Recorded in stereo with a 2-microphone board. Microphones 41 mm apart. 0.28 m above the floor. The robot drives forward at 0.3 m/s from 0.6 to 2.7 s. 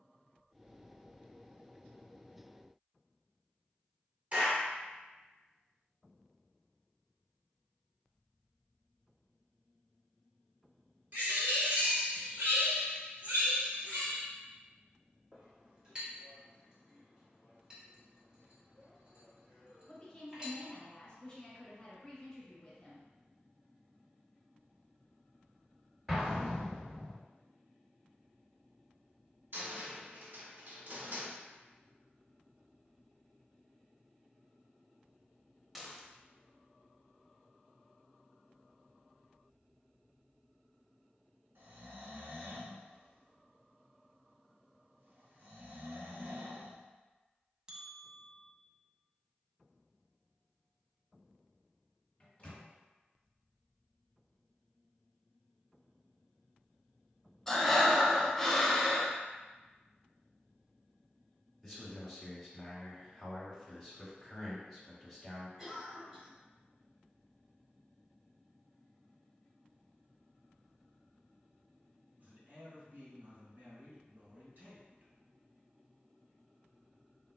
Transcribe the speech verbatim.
What became of the man, I asked, wishing I could have had a brief interview with him. This was no serious matter, however, for the swift current swept us down. With an air of being neither married nor intent.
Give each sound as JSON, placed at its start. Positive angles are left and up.
{"t": 4.3, "sound": "a clap", "side_deg": -35, "distance_m": 1.8}
{"t": 11.1, "sound": "a bird", "side_deg": -50, "distance_m": 1.9}
{"t": 15.3, "sound": "a clink", "side_deg": -25, "distance_m": 1.3}
{"t": 19.9, "sound": "a woman speaking", "side_deg": 25, "distance_m": 1.1}
{"t": 26.1, "sound": "an explosion", "side_deg": -5, "distance_m": 1.1}
{"t": 29.5, "sound": "a cupboard door", "side_deg": -60, "distance_m": 0.9}
{"t": 35.8, "sound": "dishes clattering", "side_deg": -5, "distance_m": 0.6}
{"t": 41.5, "sound": "snoring", "side_deg": -70, "distance_m": 1.0}
{"t": 47.7, "sound": "a bell", "side_deg": -20, "distance_m": 0.5}
{"t": 52.2, "sound": "a microwave", "side_deg": 35, "distance_m": 1.2}
{"t": 57.5, "sound": "breathing", "side_deg": 10, "distance_m": 0.5}
{"t": 61.6, "sound": "a man speaking", "side_deg": 0, "distance_m": 1.2}
{"t": 65.6, "sound": "a cough", "side_deg": -15, "distance_m": 1.4}
{"t": 72.2, "sound": "a man speaking", "side_deg": -55, "distance_m": 1.8}